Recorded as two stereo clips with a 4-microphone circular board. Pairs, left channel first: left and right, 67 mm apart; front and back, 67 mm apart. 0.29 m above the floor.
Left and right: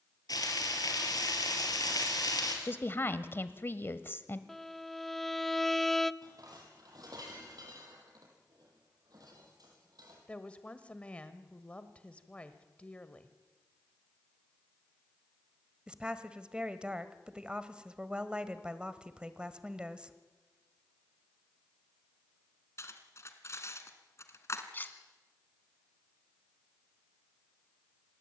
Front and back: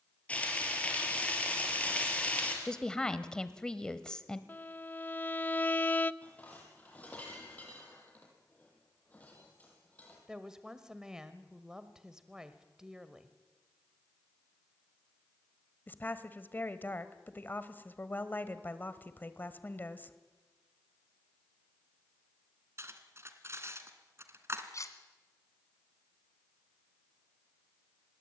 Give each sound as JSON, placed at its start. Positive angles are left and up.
{"t": 0.3, "sound": "frying", "azimuth_deg": 70, "distance_m": 4.5}
{"t": 2.6, "sound": "a woman speaking", "azimuth_deg": 70, "distance_m": 1.2}
{"t": 4.5, "sound": "a violin", "azimuth_deg": 5, "distance_m": 0.5}
{"t": 6.2, "sound": "dishes clattering", "azimuth_deg": -70, "distance_m": 6.5}
{"t": 10.3, "sound": "a woman speaking", "azimuth_deg": 120, "distance_m": 1.3}
{"t": 15.9, "sound": "a woman speaking", "azimuth_deg": -30, "distance_m": 1.3}
{"t": 22.8, "sound": "cutlery clinking", "azimuth_deg": 135, "distance_m": 2.0}
{"t": 24.7, "sound": "cutlery clinking", "azimuth_deg": 30, "distance_m": 1.8}